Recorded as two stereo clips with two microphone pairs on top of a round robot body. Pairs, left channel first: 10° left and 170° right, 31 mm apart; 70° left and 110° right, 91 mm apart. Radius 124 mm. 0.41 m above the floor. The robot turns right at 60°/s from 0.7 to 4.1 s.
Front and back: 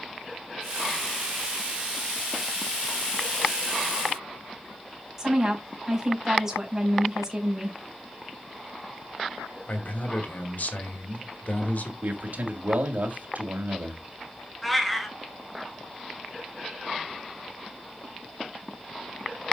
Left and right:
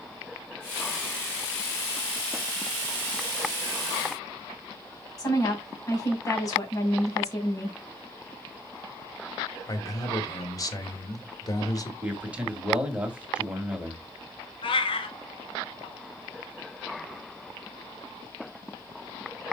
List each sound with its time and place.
5.2 s a woman speaking: 120° left, 4.5 m
9.7 s a man speaking: 30° left, 2.5 m
12.0 s a man speaking: 170° left, 2.5 m
14.6 s a cat meowing: 95° left, 1.5 m